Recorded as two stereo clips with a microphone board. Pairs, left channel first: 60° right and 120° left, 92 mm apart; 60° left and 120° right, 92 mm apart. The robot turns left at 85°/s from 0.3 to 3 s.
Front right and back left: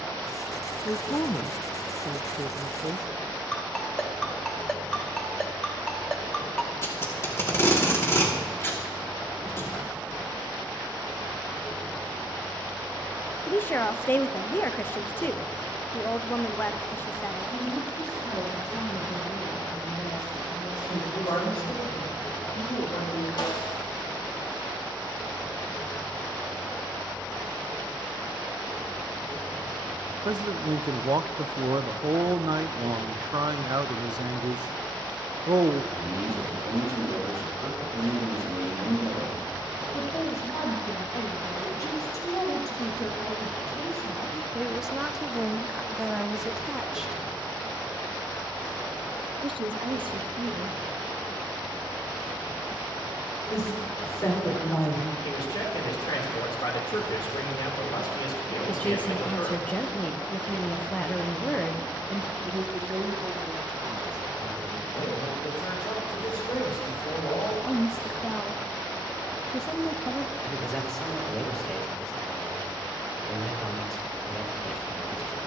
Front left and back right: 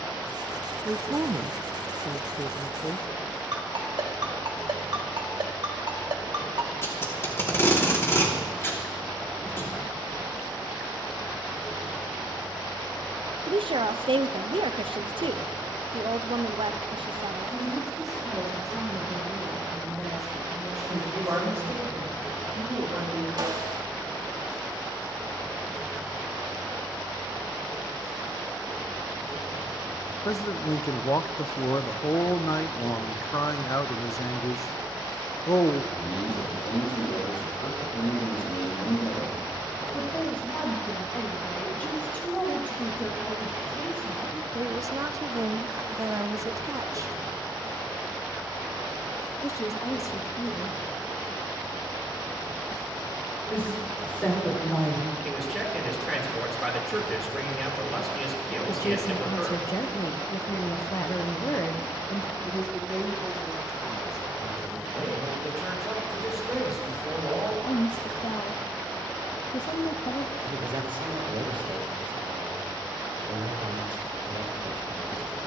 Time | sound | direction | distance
0.8 | a woman speaking | 60° right | 0.5 m
3.5 | a ringtone | 140° right | 3 m
6.8 | tape being pulled | straight ahead | 3 m
13.5 | a woman speaking | 125° right | 0.6 m
17.5 | a woman speaking | 35° right | 6.5 m
20.8 | a woman speaking | 60° right | 4.5 m
23.4 | a snare drum | 85° right | 2.0 m
30.2 | a man speaking | 100° left | 0.6 m
35.9 | a man speaking | 65° left | 6.5 m
39.9 | a woman speaking | 15° right | 3 m
44.5 | a woman speaking | 160° right | 0.8 m
49.4 | a woman speaking | 110° left | 0.9 m
53.5 | a woman speaking | 10° right | 5.5 m
55.2 | a man speaking | 30° right | 4.5 m
58.7 | a woman speaking | 10° left | 1.3 m
62.4 | a woman speaking | 155° left | 1.8 m
64.9 | a man speaking | 35° right | 8.5 m
67.6 | a woman speaking | 20° left | 0.6 m
70.4 | a man speaking | 145° right | 2.5 m